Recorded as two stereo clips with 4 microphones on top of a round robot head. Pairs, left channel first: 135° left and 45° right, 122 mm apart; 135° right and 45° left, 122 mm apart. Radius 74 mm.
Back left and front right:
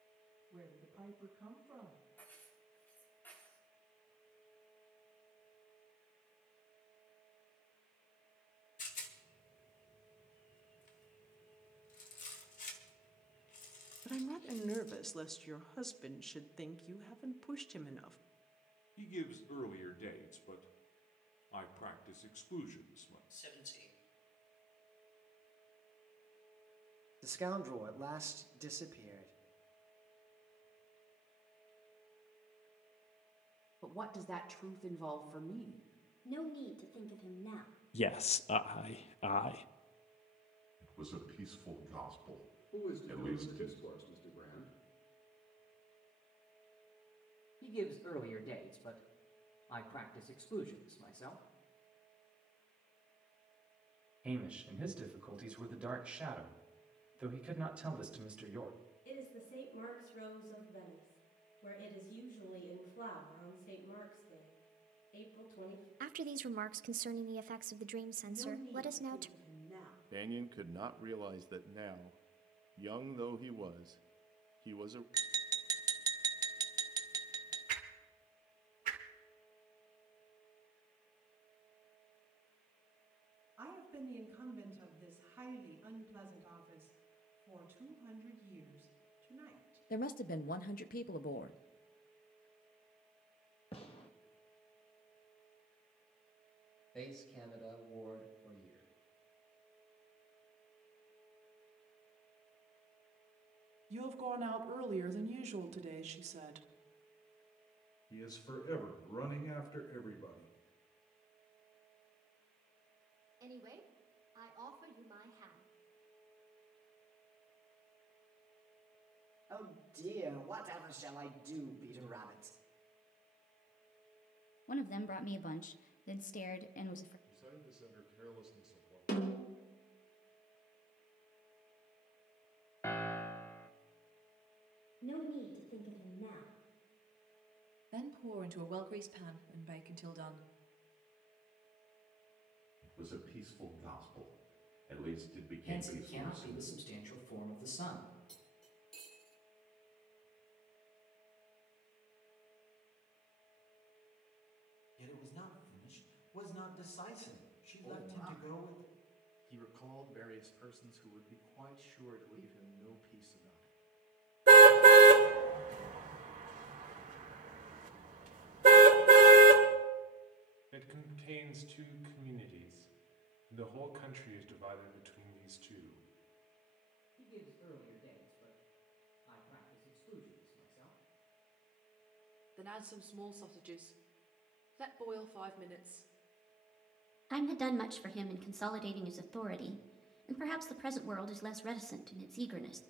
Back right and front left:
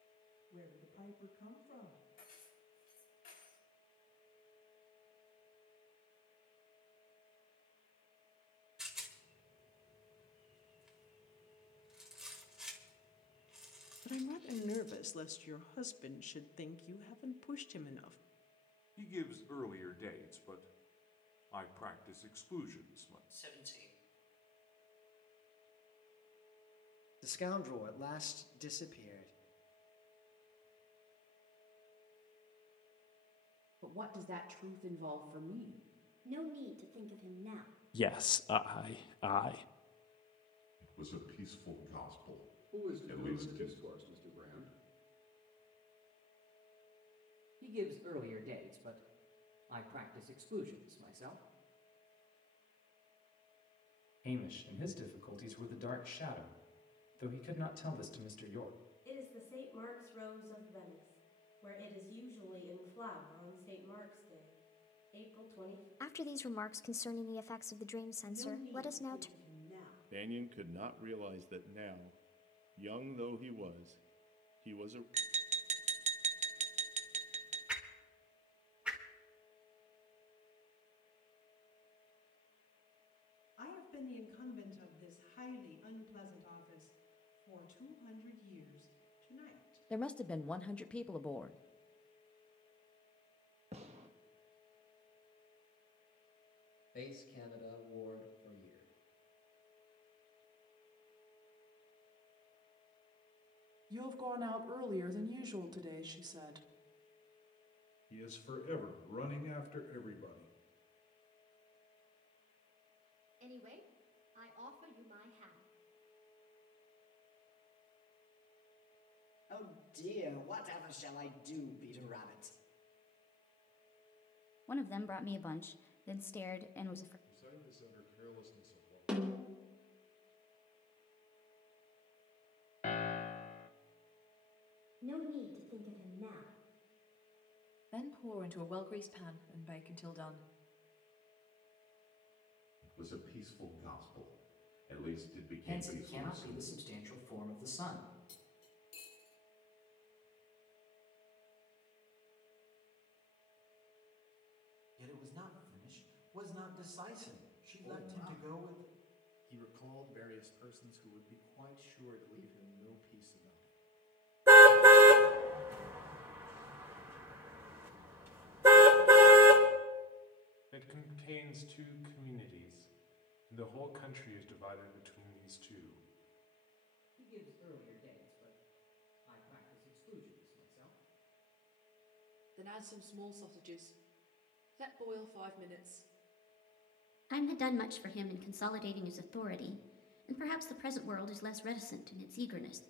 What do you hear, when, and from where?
0.5 s a woman speaking: 130° right, 6.5 m
2.2 s keys jangling: 150° right, 6 m
8.8 s a rattle: 130° left, 1.4 m
14.1 s a woman speaking: 140° right, 0.8 m
19.0 s a man speaking: 155° left, 1.2 m
23.3 s a man speaking: 155° left, 3 m
27.2 s a man speaking: 115° right, 1.0 m
33.8 s a woman speaking: 50° left, 1.8 m
36.2 s a woman speaking: 80° left, 1.4 m
37.9 s a man speaking: 170° left, 0.5 m
40.8 s a man speaking: 130° right, 6 m
42.7 s a man speaking: 95° left, 2.5 m
47.6 s a man speaking: 75° left, 1.5 m
54.2 s a man speaking: 125° right, 3 m
59.0 s a woman speaking: 155° left, 6.5 m
66.0 s a woman speaking: 65° right, 0.6 m
68.3 s a woman speaking: 140° right, 6.5 m
70.1 s a man speaking: 15° left, 0.7 m
75.1 s tapping: 15° left, 0.8 m
77.7 s a whoosh: 35° right, 2 m
83.6 s a woman speaking: 120° right, 7.5 m
89.9 s a woman speaking: 145° left, 0.6 m
93.7 s a gunshot: 90° left, 1.3 m
96.9 s a man speaking: 140° right, 5.5 m
103.9 s a woman speaking: 10° right, 1.5 m
108.1 s a man speaking: 165° right, 2.5 m
113.4 s a woman speaking: 15° left, 2.5 m
119.5 s a man speaking: 120° right, 9 m
124.7 s a woman speaking: 155° left, 0.7 m
127.3 s a man speaking: 130° right, 6.5 m
129.1 s a snare drum: 130° left, 2 m
132.8 s a piano: 155° right, 1.1 m
135.0 s a woman speaking: 115° left, 4 m
137.9 s a woman speaking: 55° right, 1.5 m
142.8 s a man speaking: 125° right, 3 m
145.7 s a man speaking: 160° left, 4.5 m
148.3 s cutlery clinking: 140° right, 5 m
155.0 s a man speaking: 100° left, 4.5 m
157.8 s a man speaking: 140° right, 4 m
164.5 s a car horn: 25° right, 3.5 m
170.7 s a man speaking: 80° right, 3 m
177.2 s a man speaking: 175° right, 4 m
182.6 s a woman speaking: 30° left, 1.3 m
187.3 s a woman speaking: 140° right, 1.4 m